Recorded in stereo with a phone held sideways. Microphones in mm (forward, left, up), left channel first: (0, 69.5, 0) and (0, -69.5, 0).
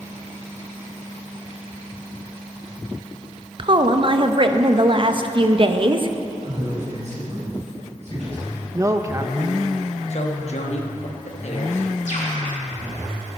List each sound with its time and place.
3.6 s a woman speaking: 40° right (ahead or behind), 0.6 m
6.4 s a man speaking: 55° right (ahead or behind), 4 m
8.7 s a man speaking: 25° right (ahead or behind), 0.6 m
10.1 s a man speaking: 55° left (ahead or behind), 1.2 m
12.1 s a bird: 55° left (ahead or behind), 2 m